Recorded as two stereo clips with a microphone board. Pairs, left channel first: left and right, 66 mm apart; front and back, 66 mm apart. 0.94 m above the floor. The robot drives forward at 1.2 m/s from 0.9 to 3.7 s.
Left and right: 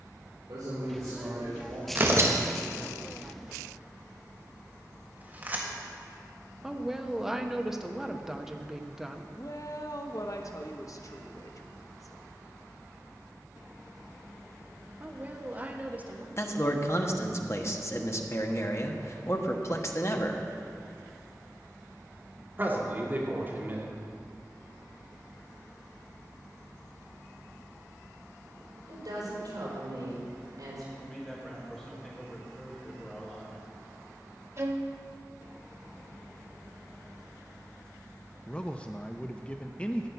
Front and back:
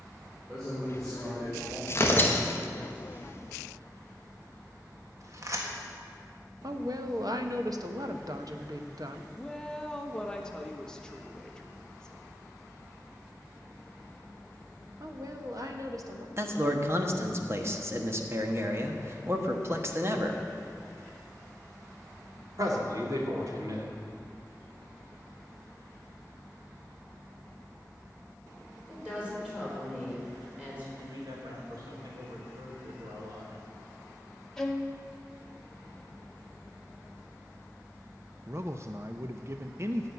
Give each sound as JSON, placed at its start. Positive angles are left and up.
{"t": 0.5, "sound": "a man speaking", "azimuth_deg": -85, "distance_m": 4.5}
{"t": 1.9, "sound": "tearing paper", "azimuth_deg": -35, "distance_m": 1.4}
{"t": 6.6, "sound": "a woman speaking", "azimuth_deg": -175, "distance_m": 0.9}
{"t": 9.3, "sound": "a woman speaking", "azimuth_deg": 75, "distance_m": 1.0}
{"t": 15.0, "sound": "a woman speaking", "azimuth_deg": -150, "distance_m": 1.2}
{"t": 16.4, "sound": "a man speaking", "azimuth_deg": 135, "distance_m": 1.3}
{"t": 22.6, "sound": "a man speaking", "azimuth_deg": -150, "distance_m": 2.0}
{"t": 28.9, "sound": "a woman speaking", "azimuth_deg": -105, "distance_m": 4.5}
{"t": 31.0, "sound": "a man speaking", "azimuth_deg": 170, "distance_m": 3.5}
{"t": 34.6, "sound": "a violin", "azimuth_deg": -80, "distance_m": 1.0}
{"t": 38.5, "sound": "a man speaking", "azimuth_deg": 155, "distance_m": 0.5}